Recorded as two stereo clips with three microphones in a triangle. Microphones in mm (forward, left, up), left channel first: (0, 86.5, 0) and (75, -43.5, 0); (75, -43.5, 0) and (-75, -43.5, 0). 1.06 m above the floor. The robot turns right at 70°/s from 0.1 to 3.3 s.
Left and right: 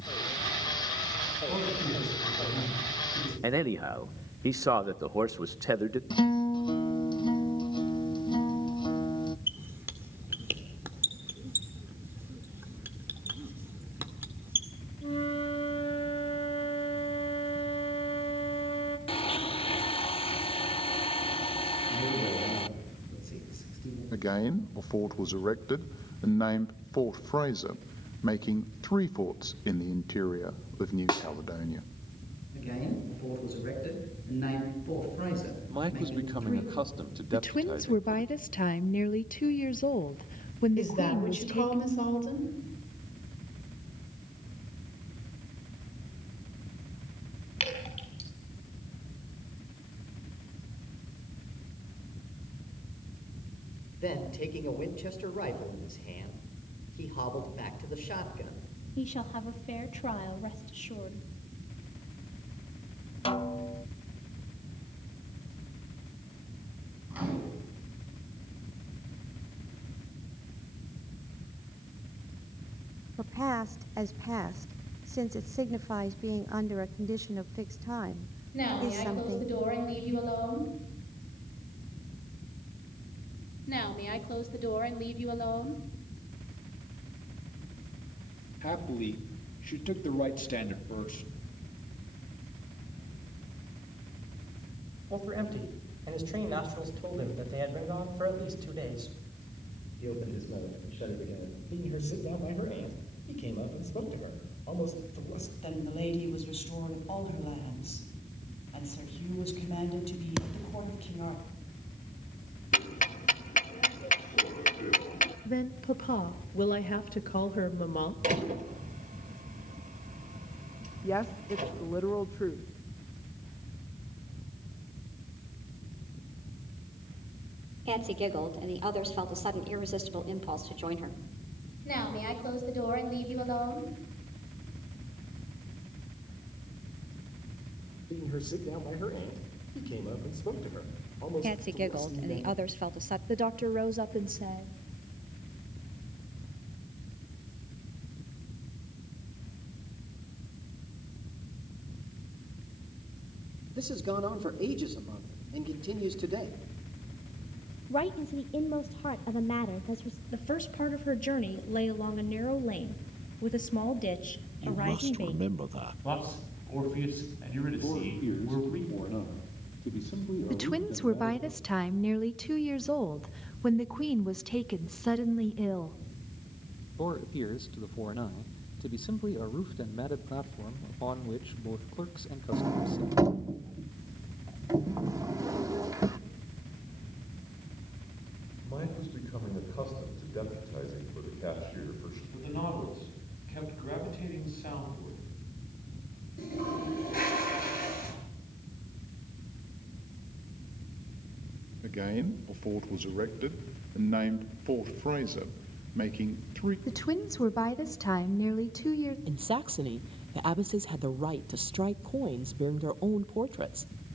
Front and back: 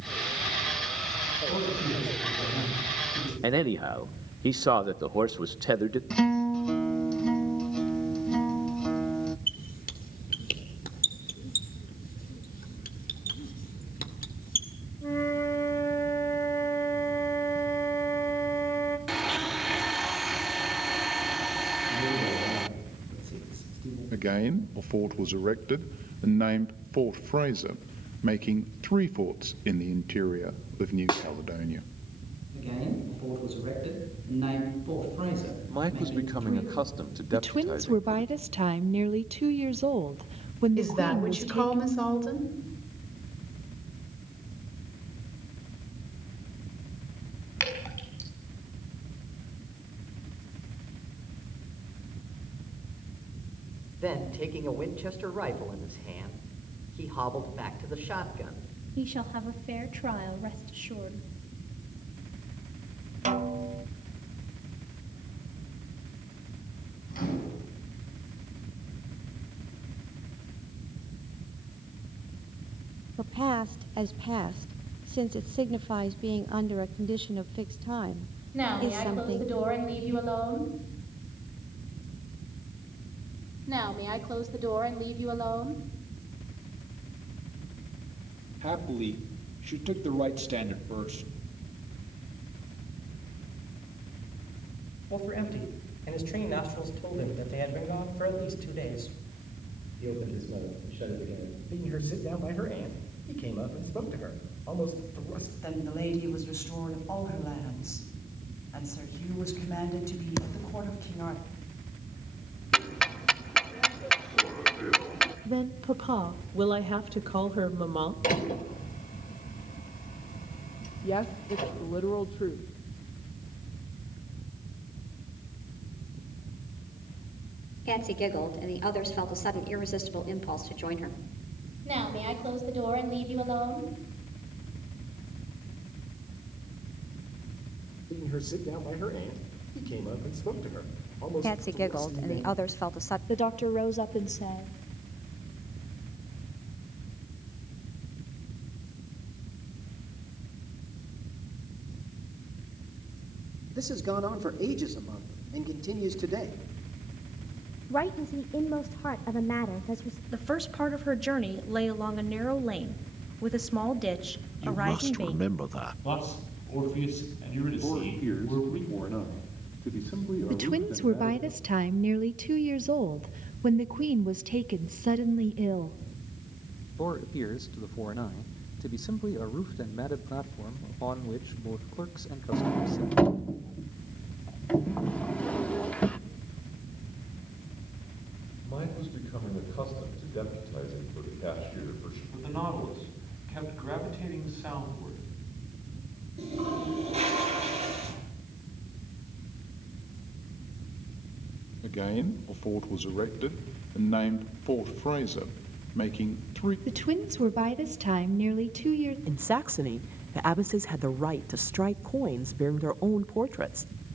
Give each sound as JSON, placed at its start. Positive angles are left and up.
{"t": 1.5, "sound": "a man speaking", "azimuth_deg": -10, "distance_m": 8.0}
{"t": 3.4, "sound": "a man speaking", "azimuth_deg": -125, "distance_m": 0.8}
{"t": 6.1, "sound": "a guitar", "azimuth_deg": 80, "distance_m": 0.6}
{"t": 9.5, "sound": "a squeak", "azimuth_deg": 15, "distance_m": 2.0}
{"t": 15.0, "sound": "a flute", "azimuth_deg": 70, "distance_m": 1.8}
{"t": 19.1, "sound": "a blender", "azimuth_deg": 90, "distance_m": 0.6}
{"t": 21.9, "sound": "a man speaking", "azimuth_deg": 130, "distance_m": 10.0}
{"t": 24.1, "sound": "a man speaking", "azimuth_deg": 180, "distance_m": 0.8}
{"t": 31.1, "sound": "a snare drum", "azimuth_deg": 60, "distance_m": 1.7}
{"t": 32.5, "sound": "a man speaking", "azimuth_deg": 135, "distance_m": 9.5}
{"t": 35.7, "sound": "a man speaking", "azimuth_deg": -115, "distance_m": 1.3}
{"t": 37.3, "sound": "a woman speaking", "azimuth_deg": 140, "distance_m": 0.6}
{"t": 40.8, "sound": "a woman speaking", "azimuth_deg": 85, "distance_m": 5.0}
{"t": 47.6, "sound": "dripping", "azimuth_deg": 70, "distance_m": 6.0}
{"t": 54.0, "sound": "a man speaking", "azimuth_deg": 100, "distance_m": 3.0}
{"t": 59.0, "sound": "a woman speaking", "azimuth_deg": 155, "distance_m": 2.0}
{"t": 63.2, "sound": "a snare drum", "azimuth_deg": 160, "distance_m": 0.6}
{"t": 67.1, "sound": "a microwave", "azimuth_deg": 20, "distance_m": 8.0}
{"t": 73.2, "sound": "a woman speaking", "azimuth_deg": -125, "distance_m": 0.6}
{"t": 78.5, "sound": "a woman speaking", "azimuth_deg": 100, "distance_m": 6.5}
{"t": 83.7, "sound": "a woman speaking", "azimuth_deg": 115, "distance_m": 3.0}
{"t": 88.6, "sound": "a man speaking", "azimuth_deg": 140, "distance_m": 2.5}
{"t": 95.1, "sound": "a man speaking", "azimuth_deg": 0, "distance_m": 6.0}
{"t": 100.0, "sound": "a man speaking", "azimuth_deg": 155, "distance_m": 5.0}
{"t": 101.7, "sound": "a man speaking", "azimuth_deg": 80, "distance_m": 5.0}
{"t": 105.6, "sound": "a woman speaking", "azimuth_deg": 70, "distance_m": 6.5}
{"t": 110.4, "sound": "a thud", "azimuth_deg": 20, "distance_m": 0.6}
{"t": 112.7, "sound": "ticking", "azimuth_deg": 85, "distance_m": 1.0}
{"t": 115.5, "sound": "a woman speaking", "azimuth_deg": 135, "distance_m": 1.6}
{"t": 118.2, "sound": "a door slam", "azimuth_deg": -25, "distance_m": 3.5}
{"t": 121.0, "sound": "a woman speaking", "azimuth_deg": 50, "distance_m": 0.9}
{"t": 127.8, "sound": "a woman speaking", "azimuth_deg": -10, "distance_m": 3.0}
{"t": 131.8, "sound": "a woman speaking", "azimuth_deg": 135, "distance_m": 6.5}
{"t": 138.1, "sound": "a man speaking", "azimuth_deg": 60, "distance_m": 3.5}
{"t": 141.4, "sound": "a woman speaking", "azimuth_deg": -70, "distance_m": 0.6}
{"t": 143.3, "sound": "a woman speaking", "azimuth_deg": -40, "distance_m": 1.2}
{"t": 153.8, "sound": "a man speaking", "azimuth_deg": -115, "distance_m": 2.5}
{"t": 157.9, "sound": "a woman speaking", "azimuth_deg": 70, "distance_m": 0.8}
{"t": 160.3, "sound": "a woman speaking", "azimuth_deg": 90, "distance_m": 1.7}
{"t": 164.6, "sound": "a man speaking", "azimuth_deg": -90, "distance_m": 0.5}
{"t": 166.0, "sound": "a man speaking", "azimuth_deg": 40, "distance_m": 8.0}
{"t": 167.8, "sound": "a man speaking", "azimuth_deg": 75, "distance_m": 3.0}
{"t": 170.5, "sound": "a woman speaking", "azimuth_deg": -155, "distance_m": 0.7}
{"t": 177.0, "sound": "a man speaking", "azimuth_deg": 60, "distance_m": 0.8}
{"t": 182.5, "sound": "a sliding door", "azimuth_deg": -65, "distance_m": 0.6}
{"t": 188.6, "sound": "a man speaking", "azimuth_deg": 55, "distance_m": 4.0}
{"t": 192.3, "sound": "a man speaking", "azimuth_deg": 100, "distance_m": 9.0}
{"t": 196.4, "sound": "a toilet flushing", "azimuth_deg": 135, "distance_m": 7.0}
{"t": 201.8, "sound": "a man speaking", "azimuth_deg": -45, "distance_m": 1.5}
{"t": 206.9, "sound": "a woman speaking", "azimuth_deg": 180, "distance_m": 1.0}
{"t": 209.3, "sound": "a woman speaking", "azimuth_deg": -105, "distance_m": 0.5}